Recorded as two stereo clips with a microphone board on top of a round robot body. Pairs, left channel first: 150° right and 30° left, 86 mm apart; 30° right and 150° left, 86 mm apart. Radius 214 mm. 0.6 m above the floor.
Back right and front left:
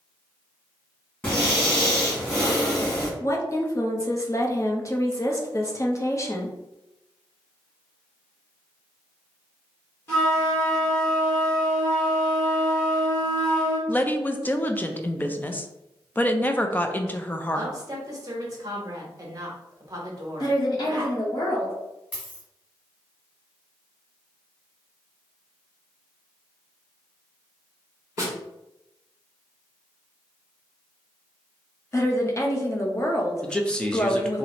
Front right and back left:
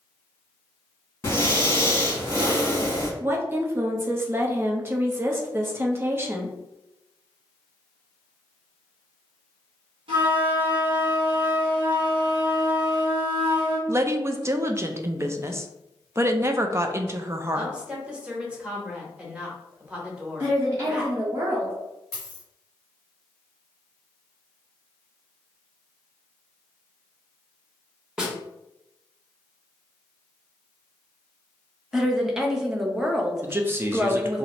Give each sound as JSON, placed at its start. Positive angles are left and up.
{"t": 1.2, "sound": "breathing", "azimuth_deg": -80, "distance_m": 2.0}
{"t": 3.2, "sound": "a woman speaking", "azimuth_deg": -165, "distance_m": 0.9}
{"t": 10.1, "sound": "a flute", "azimuth_deg": 140, "distance_m": 1.0}
{"t": 13.9, "sound": "a woman speaking", "azimuth_deg": 160, "distance_m": 0.6}
{"t": 17.6, "sound": "a woman speaking", "azimuth_deg": 75, "distance_m": 1.2}
{"t": 20.4, "sound": "a woman speaking", "azimuth_deg": -155, "distance_m": 1.2}
{"t": 22.1, "sound": "a dropped coin", "azimuth_deg": -80, "distance_m": 1.4}
{"t": 28.2, "sound": "a snare drum", "azimuth_deg": 70, "distance_m": 1.3}
{"t": 31.9, "sound": "a woman speaking", "azimuth_deg": -130, "distance_m": 1.0}
{"t": 33.4, "sound": "a man speaking", "azimuth_deg": 140, "distance_m": 0.8}